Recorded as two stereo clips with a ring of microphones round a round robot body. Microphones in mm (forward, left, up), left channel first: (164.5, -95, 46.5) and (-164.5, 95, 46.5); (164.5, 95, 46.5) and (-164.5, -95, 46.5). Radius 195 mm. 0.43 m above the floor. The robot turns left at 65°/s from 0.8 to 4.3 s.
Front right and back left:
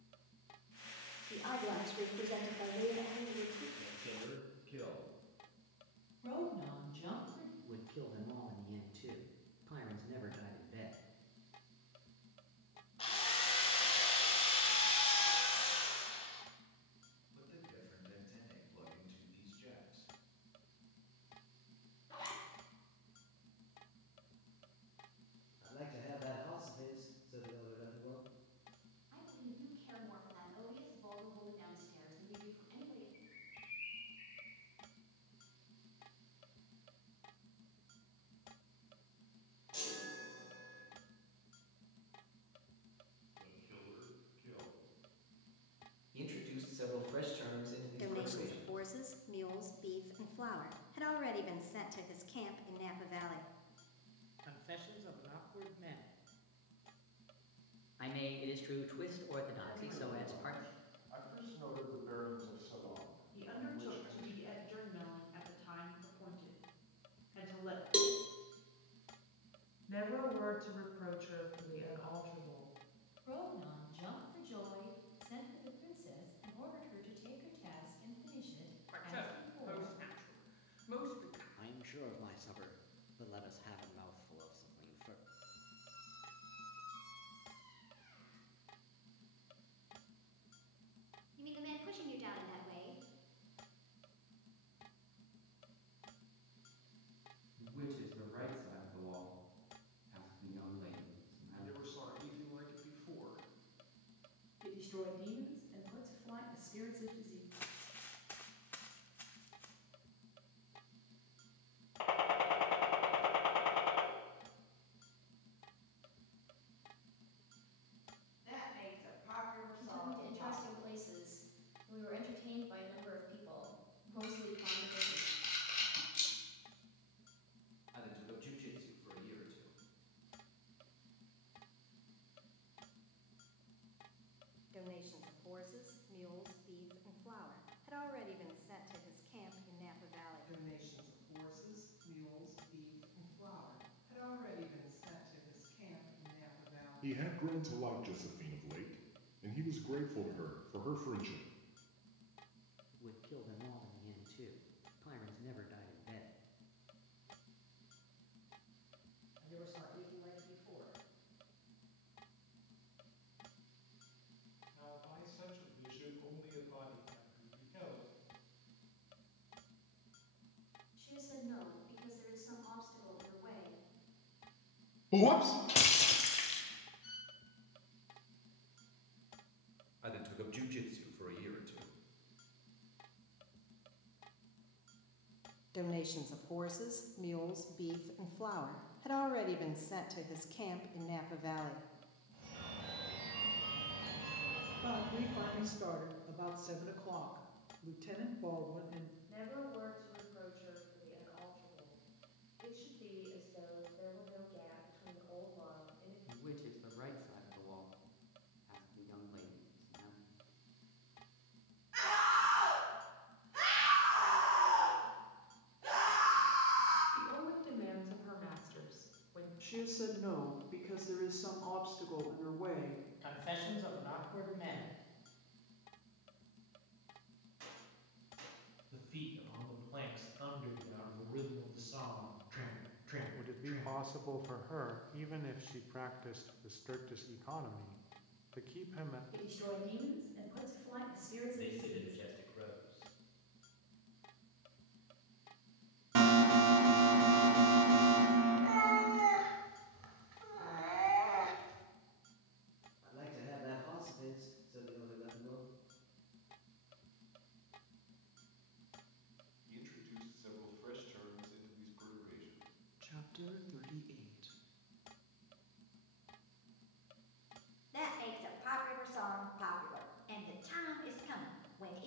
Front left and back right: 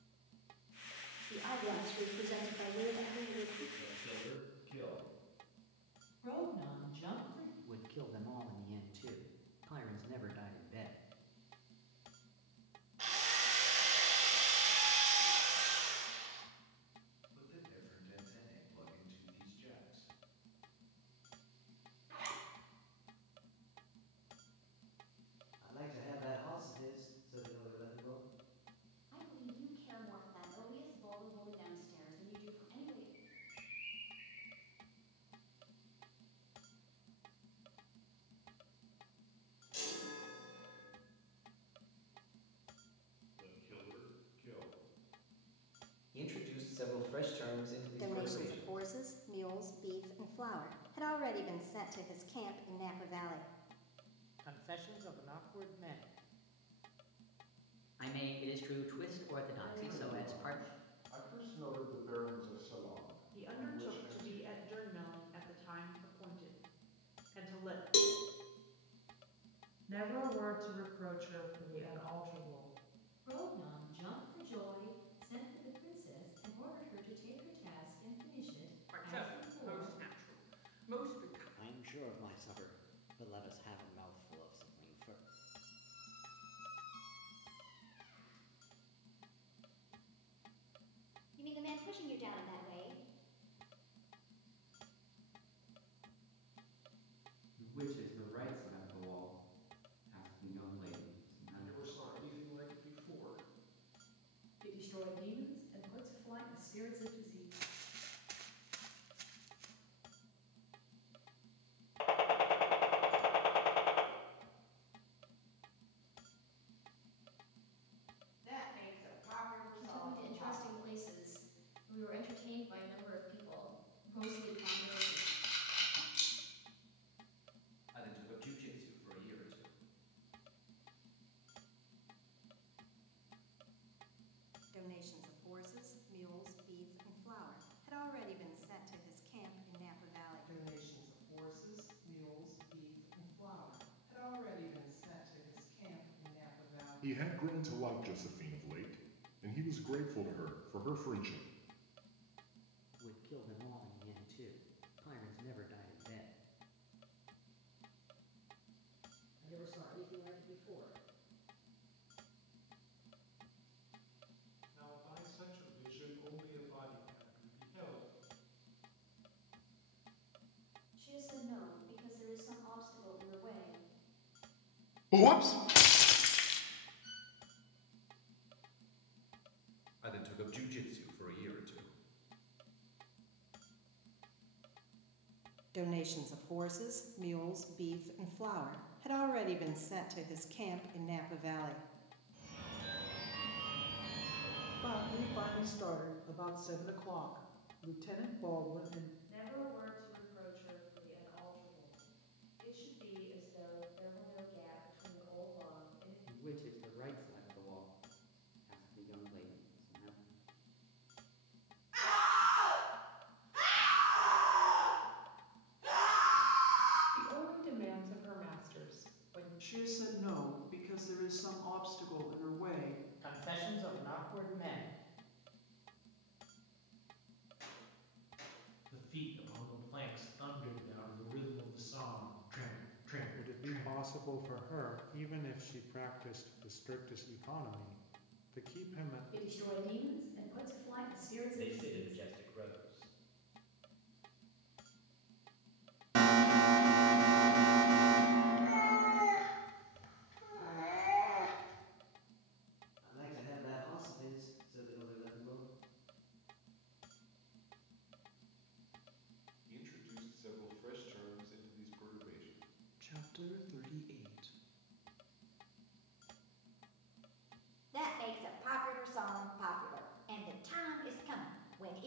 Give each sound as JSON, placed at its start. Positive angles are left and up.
{"t": 1.3, "sound": "a woman speaking", "azimuth_deg": -85, "distance_m": 1.5}
{"t": 3.8, "sound": "a man speaking", "azimuth_deg": 100, "distance_m": 4.0}
{"t": 6.2, "sound": "a woman speaking", "azimuth_deg": 40, "distance_m": 3.5}
{"t": 7.6, "sound": "a man speaking", "azimuth_deg": -165, "distance_m": 0.9}
{"t": 13.0, "sound": "a drill", "azimuth_deg": -95, "distance_m": 1.0}
{"t": 17.4, "sound": "a man speaking", "azimuth_deg": -5, "distance_m": 4.5}
{"t": 22.1, "sound": "a zipper", "azimuth_deg": -100, "distance_m": 1.5}
{"t": 25.6, "sound": "a man speaking", "azimuth_deg": 35, "distance_m": 1.4}
{"t": 29.1, "sound": "a woman speaking", "azimuth_deg": 110, "distance_m": 3.5}
{"t": 33.1, "sound": "a bird", "azimuth_deg": 0, "distance_m": 1.9}
{"t": 39.7, "sound": "a chime", "azimuth_deg": 50, "distance_m": 2.5}
{"t": 43.4, "sound": "a man speaking", "azimuth_deg": 110, "distance_m": 3.0}
{"t": 46.1, "sound": "a man speaking", "azimuth_deg": 110, "distance_m": 2.0}
{"t": 48.0, "sound": "a woman speaking", "azimuth_deg": -40, "distance_m": 0.8}
{"t": 54.4, "sound": "a man speaking", "azimuth_deg": 140, "distance_m": 1.0}
{"t": 58.0, "sound": "a man speaking", "azimuth_deg": 5, "distance_m": 1.2}
{"t": 59.5, "sound": "a man speaking", "azimuth_deg": 135, "distance_m": 3.0}
{"t": 63.3, "sound": "a woman speaking", "azimuth_deg": -60, "distance_m": 1.6}
{"t": 67.9, "sound": "a cowbell", "azimuth_deg": 65, "distance_m": 1.0}
{"t": 69.9, "sound": "a woman speaking", "azimuth_deg": -85, "distance_m": 2.5}
{"t": 73.3, "sound": "a woman speaking", "azimuth_deg": -15, "distance_m": 2.5}
{"t": 78.9, "sound": "a woman speaking", "azimuth_deg": -90, "distance_m": 1.6}
{"t": 81.6, "sound": "a man speaking", "azimuth_deg": -10, "distance_m": 0.8}
{"t": 85.3, "sound": "a squeak", "azimuth_deg": 50, "distance_m": 1.1}
{"t": 91.4, "sound": "a woman speaking", "azimuth_deg": 100, "distance_m": 1.2}
{"t": 97.6, "sound": "a man speaking", "azimuth_deg": 85, "distance_m": 3.5}
{"t": 101.5, "sound": "a man speaking", "azimuth_deg": -20, "distance_m": 3.0}
{"t": 104.6, "sound": "a woman speaking", "azimuth_deg": 60, "distance_m": 4.0}
{"t": 107.5, "sound": "crumpling", "azimuth_deg": -110, "distance_m": 0.6}
{"t": 112.0, "sound": "a gunshot", "azimuth_deg": 15, "distance_m": 0.6}
{"t": 118.4, "sound": "a woman speaking", "azimuth_deg": 30, "distance_m": 4.0}
{"t": 119.8, "sound": "a woman speaking", "azimuth_deg": 70, "distance_m": 3.0}
{"t": 124.2, "sound": "breathing", "azimuth_deg": 35, "distance_m": 1.7}
{"t": 127.9, "sound": "a man speaking", "azimuth_deg": 10, "distance_m": 4.0}
{"t": 134.7, "sound": "a woman speaking", "azimuth_deg": -125, "distance_m": 1.1}
{"t": 140.4, "sound": "a woman speaking", "azimuth_deg": 15, "distance_m": 4.5}
{"t": 147.0, "sound": "a man speaking", "azimuth_deg": -165, "distance_m": 0.9}
{"t": 152.9, "sound": "a man speaking", "azimuth_deg": 0, "distance_m": 0.8}
{"t": 159.4, "sound": "a man speaking", "azimuth_deg": 150, "distance_m": 3.0}
{"t": 164.7, "sound": "a man speaking", "azimuth_deg": -45, "distance_m": 3.0}
{"t": 171.0, "sound": "a woman speaking", "azimuth_deg": -75, "distance_m": 3.0}
{"t": 175.1, "sound": "breaking glass", "azimuth_deg": 45, "distance_m": 0.6}
{"t": 177.0, "sound": "a violin", "azimuth_deg": 10, "distance_m": 3.0}
{"t": 180.0, "sound": "a man speaking", "azimuth_deg": 90, "distance_m": 1.3}
{"t": 185.7, "sound": "a woman speaking", "azimuth_deg": -95, "distance_m": 0.8}
{"t": 192.3, "sound": "a phone ringing", "azimuth_deg": 140, "distance_m": 1.6}
{"t": 194.8, "sound": "a woman speaking", "azimuth_deg": 100, "distance_m": 1.1}
{"t": 199.3, "sound": "a woman speaking", "azimuth_deg": 50, "distance_m": 2.5}
{"t": 206.3, "sound": "a man speaking", "azimuth_deg": -30, "distance_m": 1.3}
{"t": 211.9, "sound": "a scream", "azimuth_deg": 165, "distance_m": 2.0}
{"t": 217.2, "sound": "a woman speaking", "azimuth_deg": -80, "distance_m": 2.5}
{"t": 219.6, "sound": "a woman speaking", "azimuth_deg": 50, "distance_m": 1.2}
{"t": 223.2, "sound": "a man speaking", "azimuth_deg": -50, "distance_m": 3.0}
{"t": 227.6, "sound": "a gunshot", "azimuth_deg": 95, "distance_m": 1.7}
{"t": 228.9, "sound": "a man speaking", "azimuth_deg": 85, "distance_m": 2.5}
{"t": 233.3, "sound": "a man speaking", "azimuth_deg": 65, "distance_m": 0.8}
{"t": 239.3, "sound": "a woman speaking", "azimuth_deg": 90, "distance_m": 4.0}
{"t": 241.5, "sound": "a man speaking", "azimuth_deg": -65, "distance_m": 2.0}
{"t": 246.2, "sound": "an alarm", "azimuth_deg": 170, "distance_m": 1.6}
{"t": 248.5, "sound": "a cat meowing", "azimuth_deg": 100, "distance_m": 1.0}
{"t": 253.0, "sound": "a man speaking", "azimuth_deg": 65, "distance_m": 2.5}
{"t": 259.7, "sound": "a man speaking", "azimuth_deg": 150, "distance_m": 1.9}
{"t": 263.0, "sound": "a woman speaking", "azimuth_deg": 165, "distance_m": 1.0}
{"t": 267.9, "sound": "a woman speaking", "azimuth_deg": -75, "distance_m": 1.4}